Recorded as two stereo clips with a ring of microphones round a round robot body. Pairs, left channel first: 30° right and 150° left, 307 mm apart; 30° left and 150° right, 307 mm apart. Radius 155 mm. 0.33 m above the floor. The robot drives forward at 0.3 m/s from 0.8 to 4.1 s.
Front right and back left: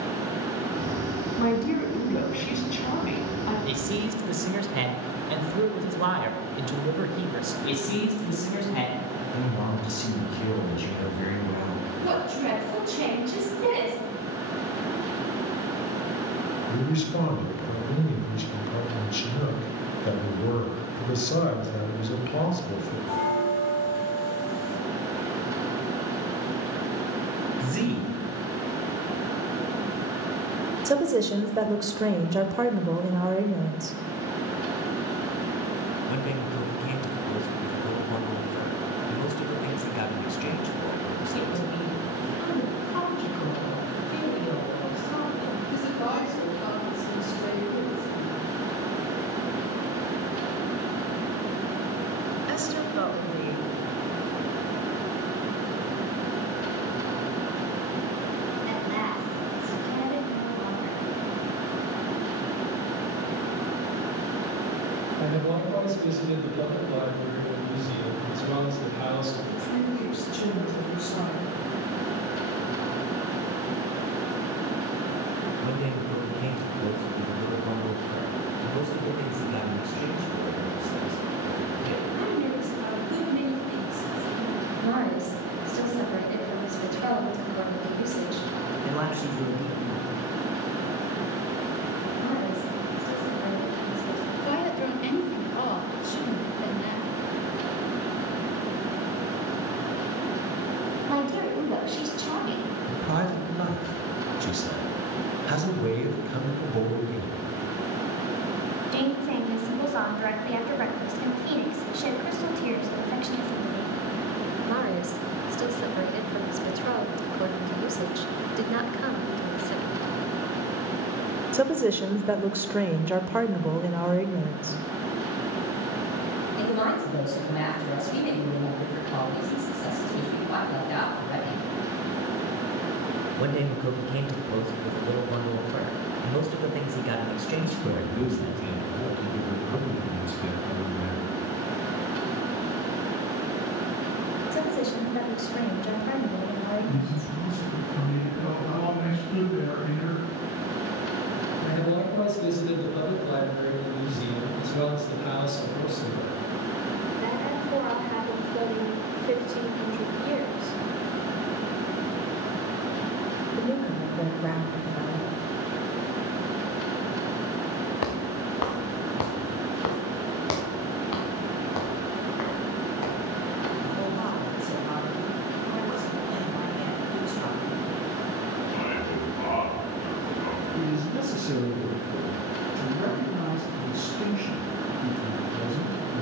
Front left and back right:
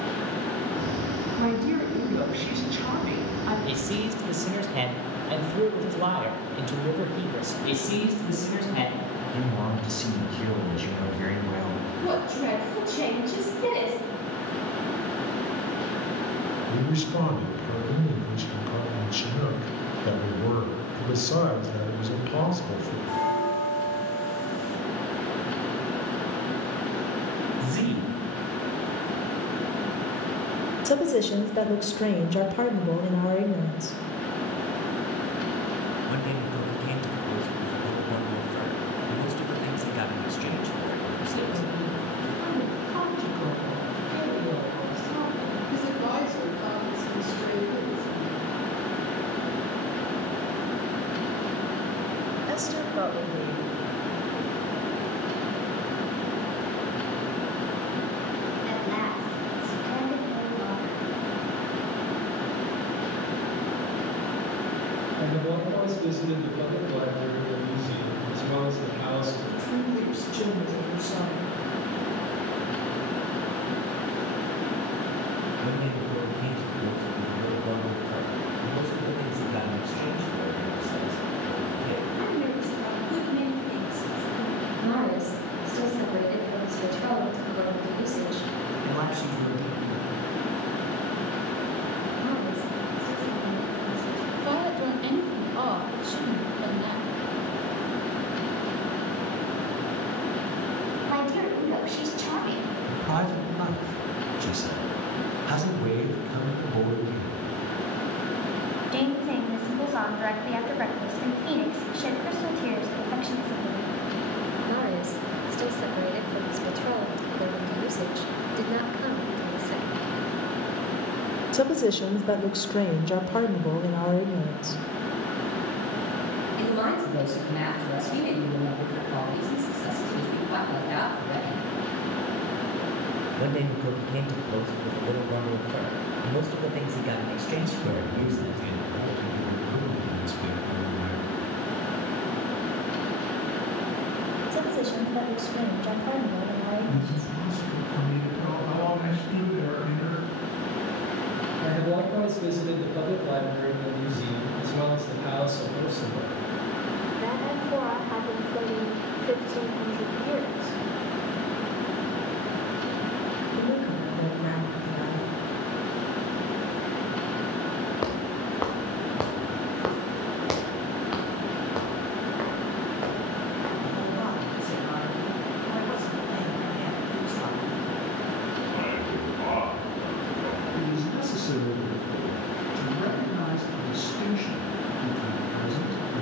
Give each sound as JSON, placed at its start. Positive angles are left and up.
{"t": 1.4, "sound": "a woman speaking", "azimuth_deg": -90, "distance_m": 3.0}
{"t": 3.6, "sound": "a man speaking", "azimuth_deg": 150, "distance_m": 1.6}
{"t": 7.6, "sound": "a man speaking", "azimuth_deg": -5, "distance_m": 3.0}
{"t": 9.3, "sound": "a man speaking", "azimuth_deg": -55, "distance_m": 3.5}
{"t": 12.0, "sound": "a woman speaking", "azimuth_deg": 110, "distance_m": 7.5}
{"t": 16.7, "sound": "a man speaking", "azimuth_deg": 5, "distance_m": 2.0}
{"t": 23.1, "sound": "a bell", "azimuth_deg": -25, "distance_m": 5.5}
{"t": 27.6, "sound": "a man speaking", "azimuth_deg": -150, "distance_m": 3.0}
{"t": 30.9, "sound": "a woman speaking", "azimuth_deg": 80, "distance_m": 1.0}
{"t": 36.1, "sound": "a man speaking", "azimuth_deg": -10, "distance_m": 1.8}
{"t": 41.3, "sound": "a woman speaking", "azimuth_deg": -70, "distance_m": 4.0}
{"t": 45.7, "sound": "a woman speaking", "azimuth_deg": -25, "distance_m": 8.0}
{"t": 52.5, "sound": "a woman speaking", "azimuth_deg": 135, "distance_m": 1.6}
{"t": 58.6, "sound": "a woman speaking", "azimuth_deg": 125, "distance_m": 5.5}
{"t": 65.2, "sound": "a man speaking", "azimuth_deg": 155, "distance_m": 7.0}
{"t": 69.4, "sound": "a woman speaking", "azimuth_deg": -35, "distance_m": 6.0}
{"t": 75.6, "sound": "a man speaking", "azimuth_deg": 155, "distance_m": 4.0}
{"t": 82.1, "sound": "a woman speaking", "azimuth_deg": 120, "distance_m": 5.5}
{"t": 84.8, "sound": "a woman speaking", "azimuth_deg": 150, "distance_m": 6.0}
{"t": 88.8, "sound": "a man speaking", "azimuth_deg": -125, "distance_m": 3.0}
{"t": 92.2, "sound": "a woman speaking", "azimuth_deg": -45, "distance_m": 5.5}
{"t": 94.3, "sound": "a woman speaking", "azimuth_deg": -85, "distance_m": 1.4}
{"t": 101.1, "sound": "a woman speaking", "azimuth_deg": -135, "distance_m": 3.0}
{"t": 102.9, "sound": "a man speaking", "azimuth_deg": -160, "distance_m": 2.0}
{"t": 108.9, "sound": "a woman speaking", "azimuth_deg": 125, "distance_m": 2.5}
{"t": 114.7, "sound": "a woman speaking", "azimuth_deg": 165, "distance_m": 1.2}
{"t": 121.5, "sound": "a woman speaking", "azimuth_deg": 80, "distance_m": 0.8}
{"t": 126.6, "sound": "a man speaking", "azimuth_deg": -25, "distance_m": 8.0}
{"t": 133.4, "sound": "a man speaking", "azimuth_deg": 165, "distance_m": 1.2}
{"t": 137.6, "sound": "a man speaking", "azimuth_deg": -125, "distance_m": 3.0}
{"t": 144.5, "sound": "a woman speaking", "azimuth_deg": -85, "distance_m": 1.5}
{"t": 146.9, "sound": "a man speaking", "azimuth_deg": 10, "distance_m": 2.0}
{"t": 151.6, "sound": "a man speaking", "azimuth_deg": -65, "distance_m": 5.5}
{"t": 157.2, "sound": "a woman speaking", "azimuth_deg": 135, "distance_m": 1.2}
{"t": 163.6, "sound": "a woman speaking", "azimuth_deg": 55, "distance_m": 1.5}
{"t": 168.0, "sound": "footsteps", "azimuth_deg": -50, "distance_m": 2.0}
{"t": 173.8, "sound": "a man speaking", "azimuth_deg": 115, "distance_m": 3.5}
{"t": 178.7, "sound": "a man speaking", "azimuth_deg": -45, "distance_m": 7.0}
{"t": 180.8, "sound": "a man speaking", "azimuth_deg": 85, "distance_m": 4.0}